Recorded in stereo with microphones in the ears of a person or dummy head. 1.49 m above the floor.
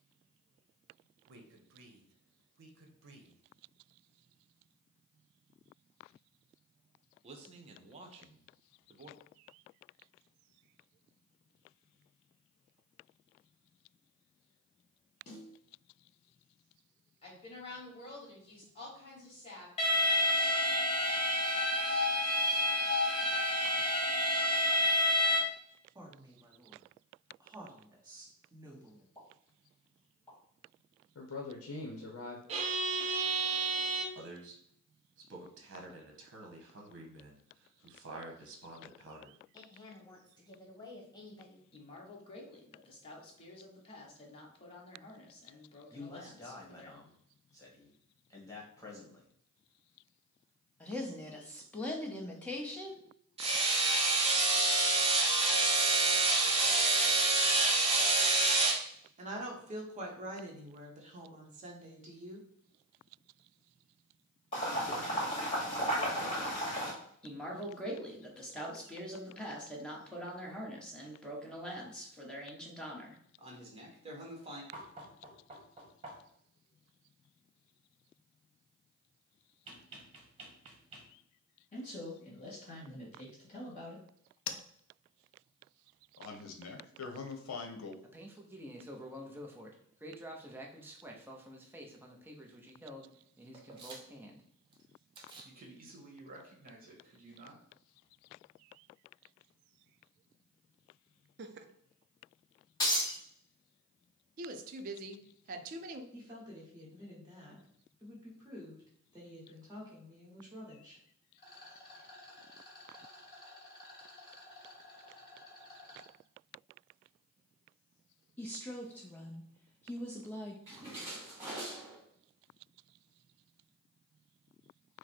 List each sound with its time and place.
1.3 s a man speaking: 75° right (ahead or behind), 0.9 m
7.2 s a man speaking: 30° right (ahead or behind), 0.8 m
15.3 s a snare drum: 40° left (ahead or behind), 2 m
17.2 s a woman speaking: 35° left (ahead or behind), 2 m
19.8 s an alarm: 35° left (ahead or behind), 1.0 m
25.9 s a woman speaking: 20° right (ahead or behind), 1.2 m
29.1 s a pop: 10° left (ahead or behind), 1.6 m
31.1 s a man speaking: 85° left, 0.8 m
32.5 s a violin: 35° right (ahead or behind), 0.7 m
34.1 s a man speaking: 70° right (ahead or behind), 0.9 m
39.5 s a woman speaking: 20° left (ahead or behind), 1.2 m
41.7 s a man speaking: 35° left (ahead or behind), 1.2 m
45.9 s a man speaking: 10° left (ahead or behind), 1.3 m
50.8 s a woman speaking: 10° left (ahead or behind), 0.9 m
53.4 s hammering: 35° right (ahead or behind), 0.7 m
59.2 s a woman speaking: 45° right (ahead or behind), 1.0 m
64.5 s boiling: 35° left (ahead or behind), 2.0 m
67.2 s a man speaking: 10° left (ahead or behind), 1.1 m
73.4 s a man speaking: 40° right (ahead or behind), 1.4 m
74.7 s knocking: 30° right (ahead or behind), 1.0 m
81.7 s a man speaking: 45° left (ahead or behind), 2.5 m
84.5 s tapping: 75° left (ahead or behind), 0.6 m
86.2 s a man speaking: 75° left (ahead or behind), 0.8 m
88.0 s a man speaking: 10° right (ahead or behind), 0.7 m
93.5 s keys jangling: 25° right (ahead or behind), 0.8 m
95.4 s a man speaking: 50° right (ahead or behind), 1.4 m
101.4 s laughter: 55° right (ahead or behind), 0.5 m
102.8 s breaking glass: 25° left (ahead or behind), 1.6 m
104.4 s a woman speaking: 40° right (ahead or behind), 0.6 m
106.1 s a woman speaking: 25° right (ahead or behind), 1.8 m
111.4 s a rattle: 30° left (ahead or behind), 2 m
118.4 s a woman speaking: 15° left (ahead or behind), 0.5 m
120.7 s a splash: 15° right (ahead or behind), 1.5 m